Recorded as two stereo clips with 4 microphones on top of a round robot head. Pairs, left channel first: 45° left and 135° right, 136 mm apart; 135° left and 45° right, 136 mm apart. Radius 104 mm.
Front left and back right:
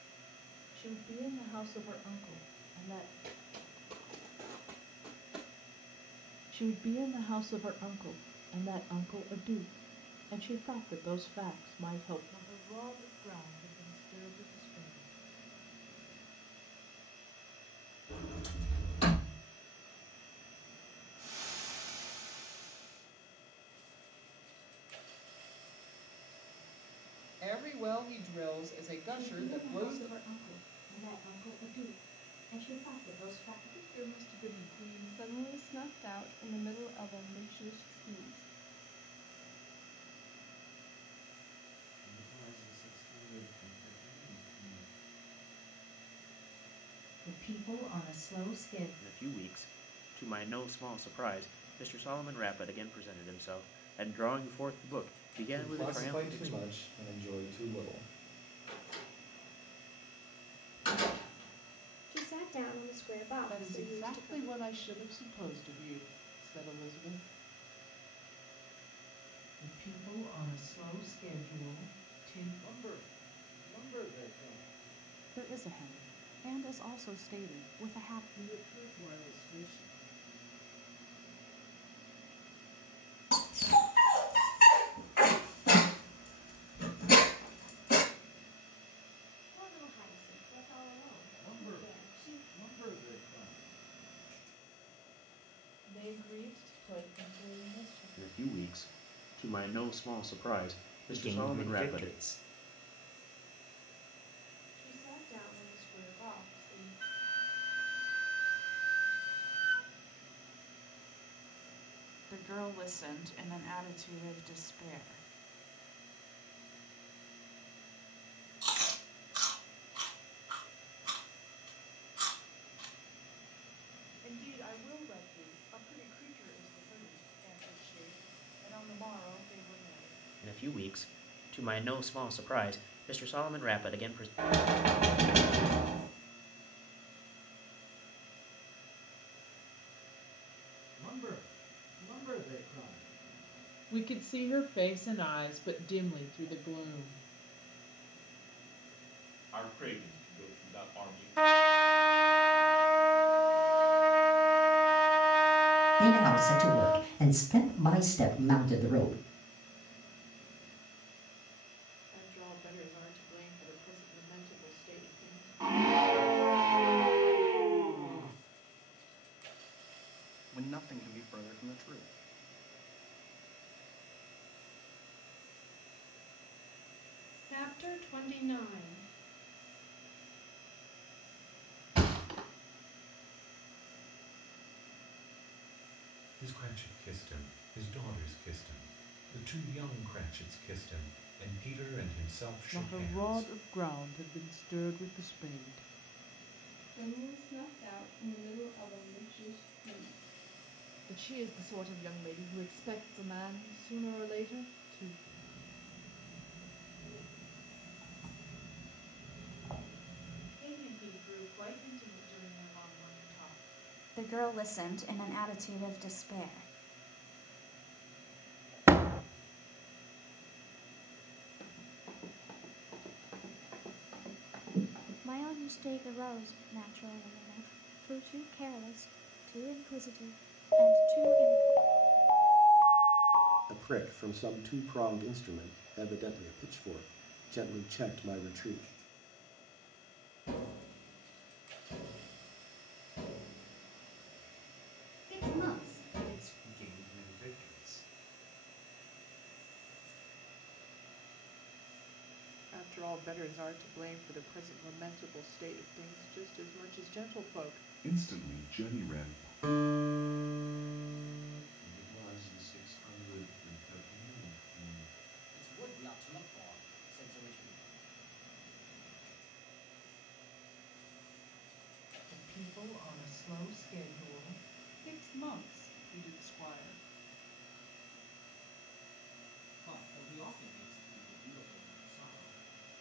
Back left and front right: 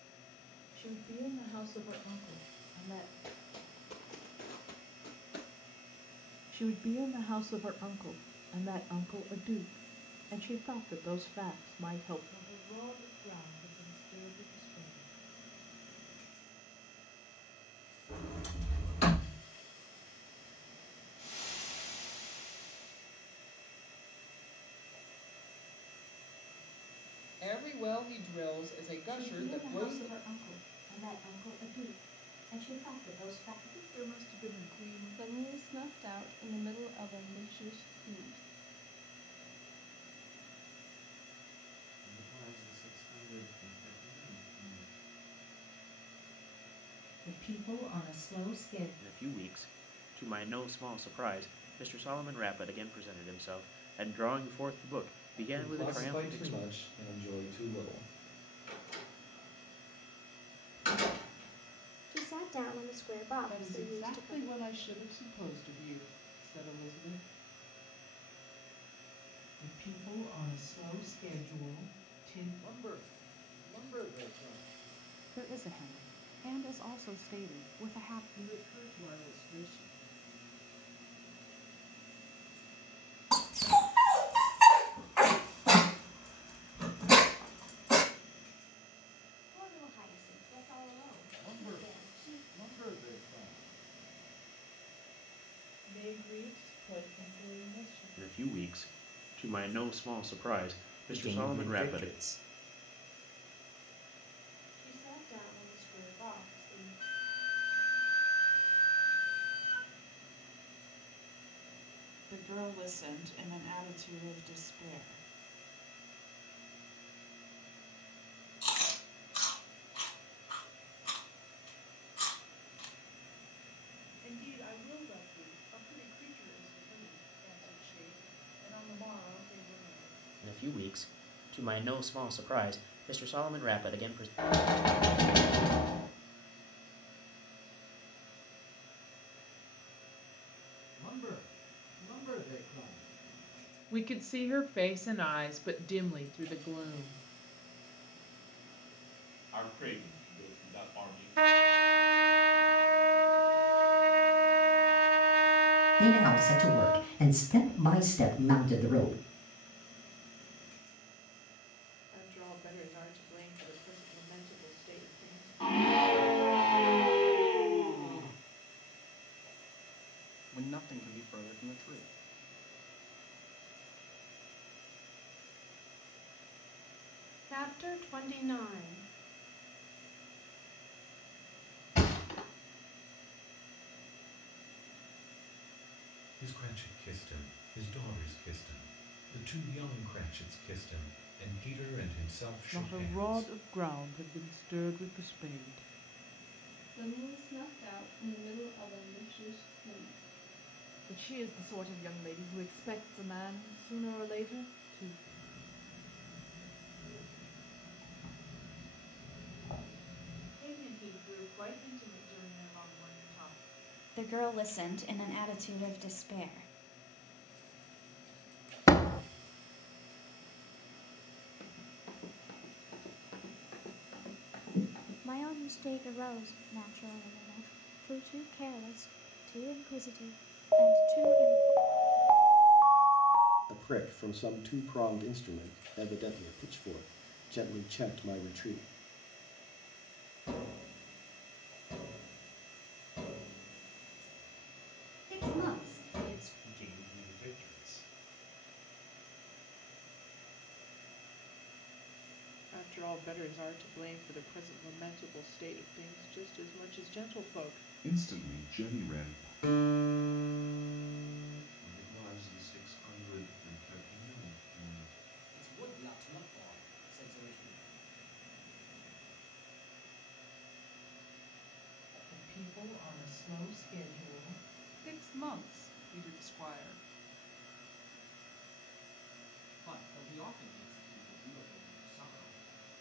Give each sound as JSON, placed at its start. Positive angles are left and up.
{"t": 0.8, "sound": "a woman speaking", "azimuth_deg": 140, "distance_m": 3.0}
{"t": 3.2, "sound": "footsteps", "azimuth_deg": -155, "distance_m": 0.9}
{"t": 6.5, "sound": "a woman speaking", "azimuth_deg": -115, "distance_m": 0.7}
{"t": 12.3, "sound": "a woman speaking", "azimuth_deg": 150, "distance_m": 2.5}
{"t": 18.1, "sound": "a sliding door", "azimuth_deg": 95, "distance_m": 5.0}
{"t": 21.2, "sound": "frying", "azimuth_deg": 165, "distance_m": 2.0}
{"t": 27.4, "sound": "a woman speaking", "azimuth_deg": 170, "distance_m": 1.5}
{"t": 29.1, "sound": "a woman speaking", "azimuth_deg": 65, "distance_m": 4.0}
{"t": 33.6, "sound": "a woman speaking", "azimuth_deg": 55, "distance_m": 2.5}
{"t": 35.2, "sound": "a woman speaking", "azimuth_deg": -10, "distance_m": 1.0}
{"t": 42.0, "sound": "a man speaking", "azimuth_deg": 60, "distance_m": 3.5}
{"t": 47.2, "sound": "a woman speaking", "azimuth_deg": 115, "distance_m": 3.0}
{"t": 49.0, "sound": "a man speaking", "azimuth_deg": 5, "distance_m": 0.6}
{"t": 55.6, "sound": "a man speaking", "azimuth_deg": 145, "distance_m": 2.0}
{"t": 58.7, "sound": "a door slam", "azimuth_deg": 100, "distance_m": 5.0}
{"t": 62.1, "sound": "a woman speaking", "azimuth_deg": 70, "distance_m": 1.7}
{"t": 63.5, "sound": "a woman speaking", "azimuth_deg": 130, "distance_m": 1.8}
{"t": 69.6, "sound": "a woman speaking", "azimuth_deg": 100, "distance_m": 3.5}
{"t": 72.6, "sound": "a man speaking", "azimuth_deg": 85, "distance_m": 1.8}
{"t": 75.4, "sound": "a woman speaking", "azimuth_deg": -100, "distance_m": 0.7}
{"t": 78.3, "sound": "a man speaking", "azimuth_deg": 65, "distance_m": 4.5}
{"t": 83.3, "sound": "a dog barking", "azimuth_deg": 45, "distance_m": 1.4}
{"t": 89.5, "sound": "a woman speaking", "azimuth_deg": 85, "distance_m": 3.0}
{"t": 91.4, "sound": "a man speaking", "azimuth_deg": 70, "distance_m": 4.0}
{"t": 95.9, "sound": "a woman speaking", "azimuth_deg": 105, "distance_m": 2.5}
{"t": 98.2, "sound": "a man speaking", "azimuth_deg": 30, "distance_m": 0.8}
{"t": 101.1, "sound": "a man speaking", "azimuth_deg": -25, "distance_m": 0.8}
{"t": 104.8, "sound": "a woman speaking", "azimuth_deg": 95, "distance_m": 3.0}
{"t": 107.0, "sound": "a flute", "azimuth_deg": 180, "distance_m": 1.4}
{"t": 112.3, "sound": "a woman speaking", "azimuth_deg": -50, "distance_m": 1.0}
{"t": 118.6, "sound": "chewing", "azimuth_deg": 170, "distance_m": 2.0}
{"t": 124.2, "sound": "a woman speaking", "azimuth_deg": 135, "distance_m": 2.5}
{"t": 130.4, "sound": "a man speaking", "azimuth_deg": -25, "distance_m": 0.9}
{"t": 134.4, "sound": "knocking", "azimuth_deg": -170, "distance_m": 1.1}
{"t": 141.0, "sound": "a man speaking", "azimuth_deg": 170, "distance_m": 2.0}
{"t": 143.9, "sound": "a woman speaking", "azimuth_deg": 50, "distance_m": 0.7}
{"t": 149.5, "sound": "a man speaking", "azimuth_deg": 130, "distance_m": 3.0}
{"t": 151.4, "sound": "a trumpet", "azimuth_deg": -40, "distance_m": 0.5}
{"t": 156.0, "sound": "a man speaking", "azimuth_deg": 110, "distance_m": 4.0}
{"t": 162.1, "sound": "a woman speaking", "azimuth_deg": 90, "distance_m": 2.5}
{"t": 165.6, "sound": "a scream", "azimuth_deg": 170, "distance_m": 1.1}
{"t": 170.5, "sound": "a man speaking", "azimuth_deg": 140, "distance_m": 1.0}
{"t": 177.5, "sound": "a woman speaking", "azimuth_deg": 55, "distance_m": 1.7}
{"t": 181.9, "sound": "a thud", "azimuth_deg": 175, "distance_m": 1.4}
{"t": 186.4, "sound": "a man speaking", "azimuth_deg": 165, "distance_m": 3.0}
{"t": 192.7, "sound": "a woman speaking", "azimuth_deg": 10, "distance_m": 0.6}
{"t": 197.0, "sound": "a woman speaking", "azimuth_deg": 105, "distance_m": 4.0}
{"t": 201.1, "sound": "a woman speaking", "azimuth_deg": -155, "distance_m": 0.8}
{"t": 205.3, "sound": "breathing", "azimuth_deg": 150, "distance_m": 2.0}
{"t": 210.6, "sound": "a woman speaking", "azimuth_deg": 95, "distance_m": 5.5}
{"t": 214.2, "sound": "a woman speaking", "azimuth_deg": 105, "distance_m": 1.0}
{"t": 218.9, "sound": "a door slam", "azimuth_deg": 175, "distance_m": 0.6}
{"t": 221.6, "sound": "running footsteps", "azimuth_deg": 100, "distance_m": 1.2}
{"t": 225.2, "sound": "a woman speaking", "azimuth_deg": 175, "distance_m": 0.6}
{"t": 230.7, "sound": "an alarm", "azimuth_deg": 30, "distance_m": 1.1}
{"t": 233.7, "sound": "a man speaking", "azimuth_deg": 165, "distance_m": 0.9}
{"t": 240.5, "sound": "tapping", "azimuth_deg": 75, "distance_m": 5.0}
{"t": 245.3, "sound": "a woman speaking", "azimuth_deg": 70, "distance_m": 5.0}
{"t": 246.6, "sound": "a man speaking", "azimuth_deg": 165, "distance_m": 2.0}
{"t": 252.7, "sound": "a woman speaking", "azimuth_deg": 165, "distance_m": 1.0}
{"t": 258.0, "sound": "a man speaking", "azimuth_deg": 100, "distance_m": 1.1}
{"t": 259.6, "sound": "a guitar", "azimuth_deg": 155, "distance_m": 2.0}
{"t": 261.8, "sound": "a man speaking", "azimuth_deg": 95, "distance_m": 4.5}
{"t": 265.5, "sound": "a man speaking", "azimuth_deg": 125, "distance_m": 3.0}
{"t": 272.3, "sound": "a woman speaking", "azimuth_deg": 130, "distance_m": 2.5}
{"t": 275.1, "sound": "a woman speaking", "azimuth_deg": 45, "distance_m": 1.5}
{"t": 279.9, "sound": "a man speaking", "azimuth_deg": 80, "distance_m": 4.5}